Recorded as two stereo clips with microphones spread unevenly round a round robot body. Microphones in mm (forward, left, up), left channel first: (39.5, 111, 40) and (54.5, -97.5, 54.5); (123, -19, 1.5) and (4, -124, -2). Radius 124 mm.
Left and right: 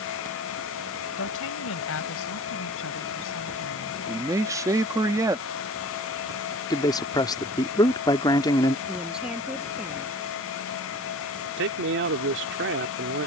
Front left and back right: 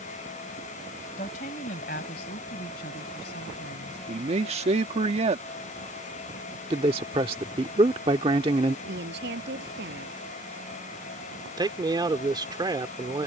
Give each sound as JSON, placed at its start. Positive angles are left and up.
{"t": 1.2, "sound": "a woman speaking", "azimuth_deg": 100}
{"t": 4.1, "sound": "a man speaking", "azimuth_deg": -160}
{"t": 6.7, "sound": "a man speaking", "azimuth_deg": 160}
{"t": 8.8, "sound": "a woman speaking", "azimuth_deg": -175}
{"t": 11.6, "sound": "a man speaking", "azimuth_deg": -80}